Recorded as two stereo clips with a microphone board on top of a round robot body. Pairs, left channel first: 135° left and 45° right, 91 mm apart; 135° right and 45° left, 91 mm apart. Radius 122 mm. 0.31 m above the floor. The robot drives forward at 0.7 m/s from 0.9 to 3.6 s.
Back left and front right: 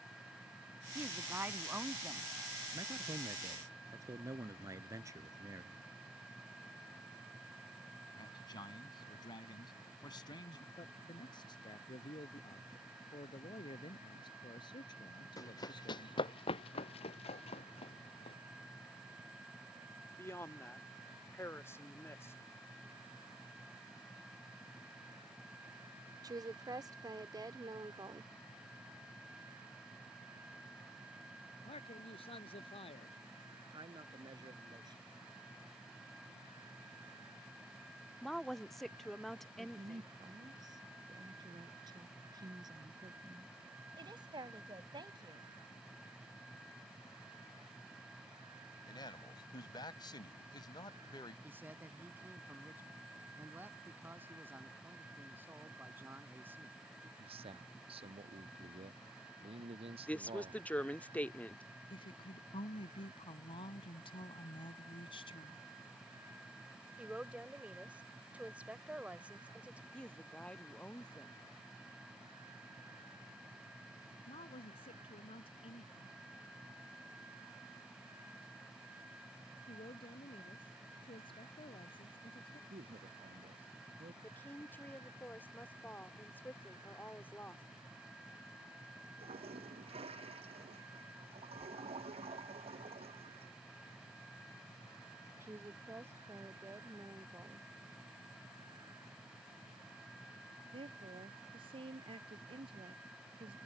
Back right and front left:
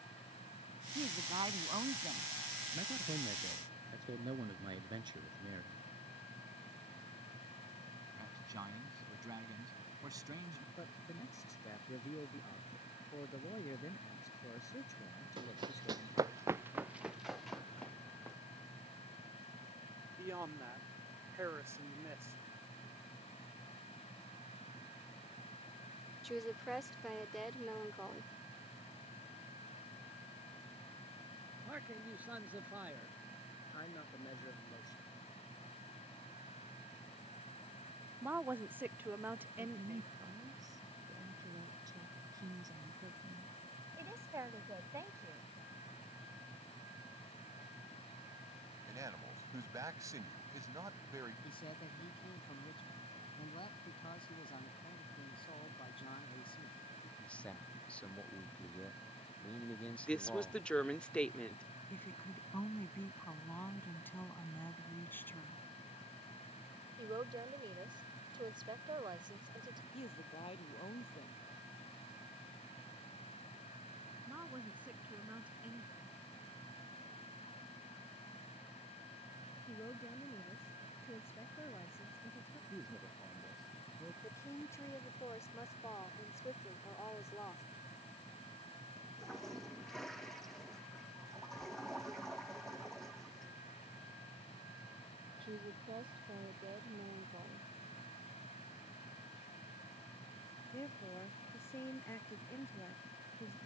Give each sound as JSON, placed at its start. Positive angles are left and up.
{"t": 0.9, "sound": "a woman speaking", "azimuth_deg": 20}
{"t": 2.7, "sound": "a man speaking", "azimuth_deg": 10}
{"t": 8.2, "sound": "a man speaking", "azimuth_deg": 95}
{"t": 10.8, "sound": "a man speaking", "azimuth_deg": 170}
{"t": 15.4, "sound": "running footsteps", "azimuth_deg": 80}
{"t": 20.2, "sound": "a man speaking", "azimuth_deg": 90}
{"t": 26.2, "sound": "a woman speaking", "azimuth_deg": -45}
{"t": 31.6, "sound": "a man speaking", "azimuth_deg": 120}
{"t": 33.7, "sound": "a man speaking", "azimuth_deg": -90}
{"t": 38.2, "sound": "a woman speaking", "azimuth_deg": 55}
{"t": 39.6, "sound": "a woman speaking", "azimuth_deg": 0}
{"t": 44.0, "sound": "a woman speaking", "azimuth_deg": -10}
{"t": 48.9, "sound": "a man speaking", "azimuth_deg": 95}
{"t": 51.4, "sound": "a man speaking", "azimuth_deg": -115}
{"t": 57.2, "sound": "a man speaking", "azimuth_deg": -55}
{"t": 60.1, "sound": "a woman speaking", "azimuth_deg": 170}
{"t": 61.9, "sound": "a woman speaking", "azimuth_deg": 155}
{"t": 67.0, "sound": "a woman speaking", "azimuth_deg": 25}
{"t": 69.9, "sound": "a woman speaking", "azimuth_deg": -150}
{"t": 74.3, "sound": "a woman speaking", "azimuth_deg": 120}
{"t": 79.7, "sound": "a woman speaking", "azimuth_deg": 160}
{"t": 82.7, "sound": "a man speaking", "azimuth_deg": -50}
{"t": 84.2, "sound": "a woman speaking", "azimuth_deg": -170}
{"t": 89.2, "sound": "a toilet flushing", "azimuth_deg": -50}
{"t": 95.4, "sound": "a woman speaking", "azimuth_deg": 20}
{"t": 100.7, "sound": "a woman speaking", "azimuth_deg": -70}